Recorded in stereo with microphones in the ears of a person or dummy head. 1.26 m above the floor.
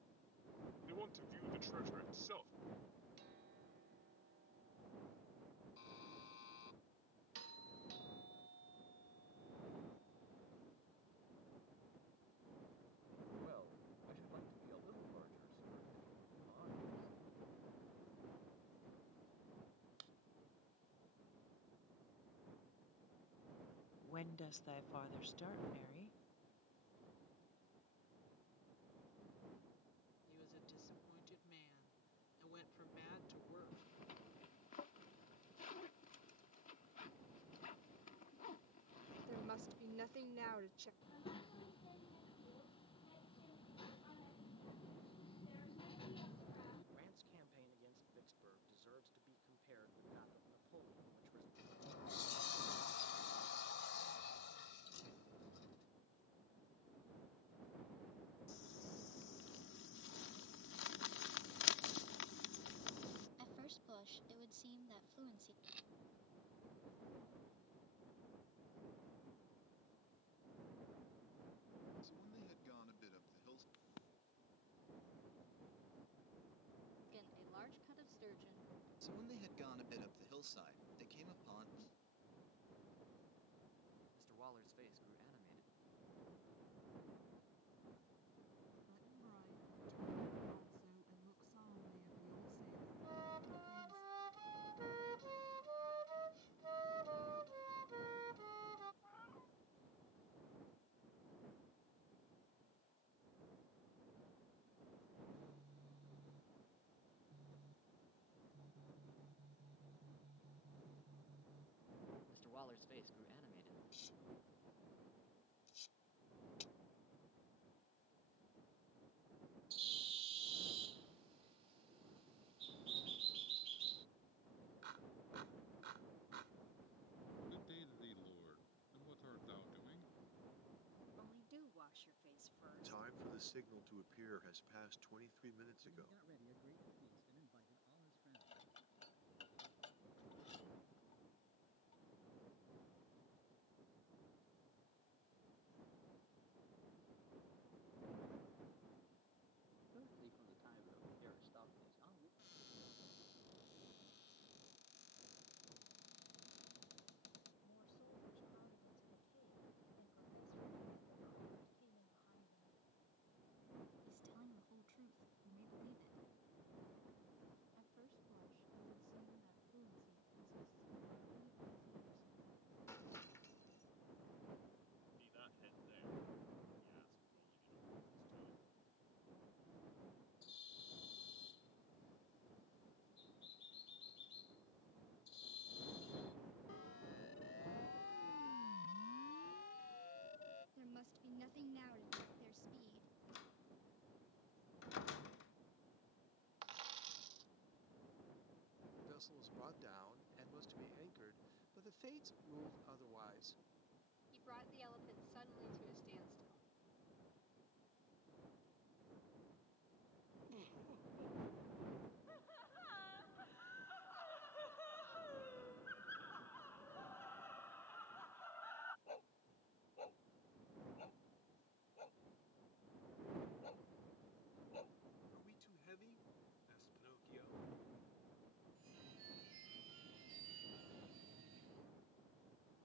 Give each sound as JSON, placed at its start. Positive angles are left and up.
{"t": 0.9, "sound": "a man speaking", "side_deg": -15}
{"t": 3.2, "sound": "a piano", "side_deg": -60}
{"t": 5.8, "sound": "a buzzer", "side_deg": 85}
{"t": 7.3, "sound": "a doorbell", "side_deg": -85}
{"t": 13.4, "sound": "a man speaking", "side_deg": -50}
{"t": 20.0, "sound": "a clap", "side_deg": -85}
{"t": 24.0, "sound": "a woman speaking", "side_deg": 40}
{"t": 30.3, "sound": "a woman speaking", "side_deg": 65}
{"t": 33.7, "sound": "a zipper", "side_deg": 45}
{"t": 39.3, "sound": "a woman speaking", "side_deg": -70}
{"t": 41.0, "sound": "a child speaking", "side_deg": 30}
{"t": 46.9, "sound": "a man speaking", "side_deg": -65}
{"t": 51.5, "sound": "a sliding door", "side_deg": 65}
{"t": 58.5, "sound": "crumpling", "side_deg": 70}
{"t": 63.4, "sound": "a woman speaking", "side_deg": -30}
{"t": 65.6, "sound": "a camera shutter", "side_deg": -10}
{"t": 72.0, "sound": "a man speaking", "side_deg": 65}
{"t": 73.7, "sound": "a crack", "side_deg": 75}
{"t": 77.1, "sound": "a woman speaking", "side_deg": -65}
{"t": 79.0, "sound": "a man speaking", "side_deg": -60}
{"t": 81.8, "sound": "a snare drum", "side_deg": 45}
{"t": 84.1, "sound": "a man speaking", "side_deg": -55}
{"t": 88.9, "sound": "a woman speaking", "side_deg": -55}
{"t": 93.0, "sound": "a flute", "side_deg": -25}
{"t": 99.0, "sound": "a cat meowing", "side_deg": 10}
{"t": 105.3, "sound": "a phone buzzing", "side_deg": -60}
{"t": 112.3, "sound": "a man speaking", "side_deg": 10}
{"t": 113.9, "sound": "tearing paper", "side_deg": 40}
{"t": 119.7, "sound": "a bird", "side_deg": -35}
{"t": 124.8, "sound": "a clap", "side_deg": -60}
{"t": 127.5, "sound": "a man speaking", "side_deg": 65}
{"t": 131.2, "sound": "a woman speaking", "side_deg": -70}
{"t": 132.8, "sound": "a man speaking", "side_deg": -65}
{"t": 135.8, "sound": "a man speaking", "side_deg": -65}
{"t": 138.3, "sound": "dishes clattering", "side_deg": 40}
{"t": 149.9, "sound": "a man speaking", "side_deg": -25}
{"t": 152.4, "sound": "a cupboard door", "side_deg": 60}
{"t": 157.6, "sound": "a woman speaking", "side_deg": 85}
{"t": 164.1, "sound": "a woman speaking", "side_deg": -60}
{"t": 167.8, "sound": "a woman speaking", "side_deg": -65}
{"t": 172.9, "sound": "breaking glass", "side_deg": 15}
{"t": 175.2, "sound": "a man speaking", "side_deg": -85}
{"t": 180.4, "sound": "a bird", "side_deg": 65}
{"t": 186.7, "sound": "a siren", "side_deg": 80}
{"t": 190.8, "sound": "a woman speaking", "side_deg": -70}
{"t": 192.1, "sound": "a door slam", "side_deg": 75}
{"t": 196.6, "sound": "a dropped coin", "side_deg": -30}
{"t": 199.1, "sound": "a man speaking", "side_deg": -20}
{"t": 204.3, "sound": "a woman speaking", "side_deg": 5}
{"t": 210.5, "sound": "a giggle", "side_deg": -45}
{"t": 212.3, "sound": "laughter", "side_deg": 15}
{"t": 219.1, "sound": "a dog barking", "side_deg": 40}
{"t": 225.3, "sound": "a man speaking", "side_deg": 60}
{"t": 228.8, "sound": "a phone ringing", "side_deg": -85}